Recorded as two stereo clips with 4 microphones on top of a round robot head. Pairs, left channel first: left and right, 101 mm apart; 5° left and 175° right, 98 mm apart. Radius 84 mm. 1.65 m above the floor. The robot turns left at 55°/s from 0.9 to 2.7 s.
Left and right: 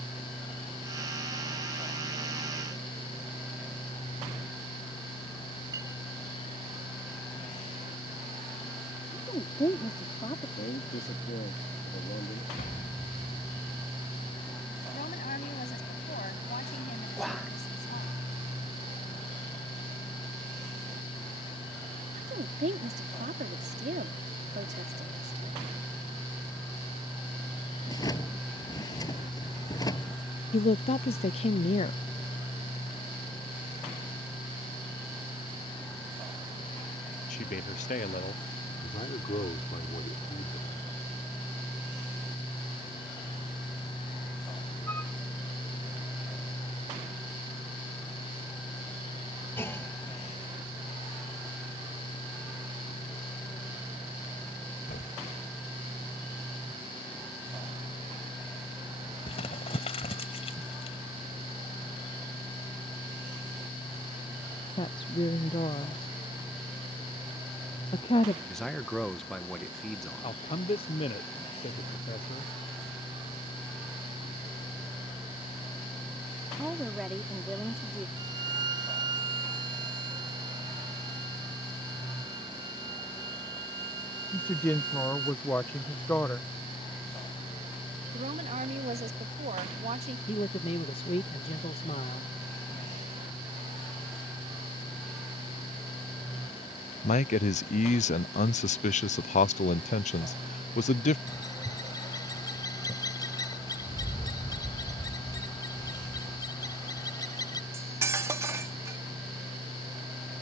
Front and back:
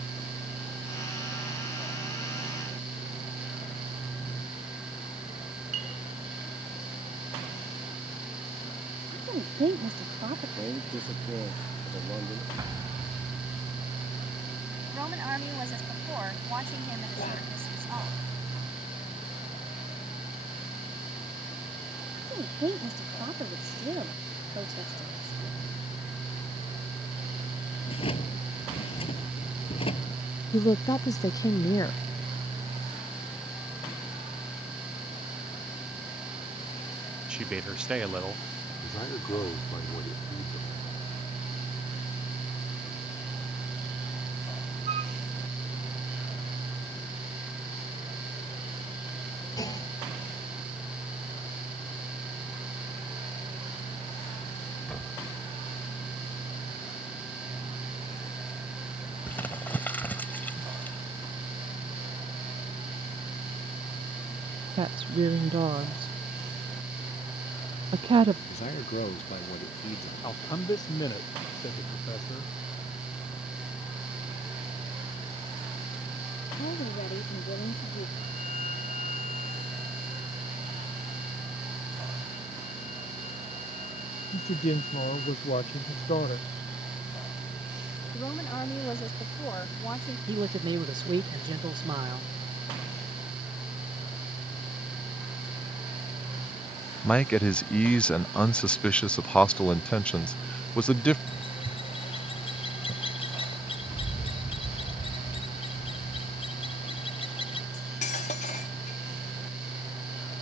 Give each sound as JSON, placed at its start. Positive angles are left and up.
{"t": 5.7, "sound": "a clink", "azimuth_deg": -160}
{"t": 9.1, "sound": "a woman speaking", "azimuth_deg": 155}
{"t": 10.6, "sound": "a man speaking", "azimuth_deg": 110}
{"t": 12.6, "sound": "an explosion", "azimuth_deg": 130}
{"t": 14.9, "sound": "a woman speaking", "azimuth_deg": 115}
{"t": 17.2, "sound": "whispering", "azimuth_deg": 0}
{"t": 22.1, "sound": "a woman speaking", "azimuth_deg": -115}
{"t": 27.9, "sound": "a drawer", "azimuth_deg": 35}
{"t": 30.5, "sound": "a woman speaking", "azimuth_deg": 60}
{"t": 37.3, "sound": "a man speaking", "azimuth_deg": 105}
{"t": 38.8, "sound": "a man speaking", "azimuth_deg": 55}
{"t": 44.9, "sound": "a flute", "azimuth_deg": 165}
{"t": 49.6, "sound": "a clunk", "azimuth_deg": 35}
{"t": 54.9, "sound": "a thud", "azimuth_deg": 90}
{"t": 59.3, "sound": "crumpling", "azimuth_deg": 75}
{"t": 64.8, "sound": "a woman speaking", "azimuth_deg": 145}
{"t": 68.5, "sound": "a man speaking", "azimuth_deg": 5}
{"t": 70.2, "sound": "a man speaking", "azimuth_deg": 55}
{"t": 76.6, "sound": "a woman speaking", "azimuth_deg": -5}
{"t": 78.2, "sound": "a violin", "azimuth_deg": -45}
{"t": 84.3, "sound": "a woman speaking", "azimuth_deg": 20}
{"t": 88.1, "sound": "a woman speaking", "azimuth_deg": -70}
{"t": 90.3, "sound": "a man speaking", "azimuth_deg": 135}
{"t": 97.0, "sound": "a man speaking", "azimuth_deg": 85}
{"t": 101.3, "sound": "a bird", "azimuth_deg": 35}
{"t": 107.7, "sound": "cutlery clinking", "azimuth_deg": -25}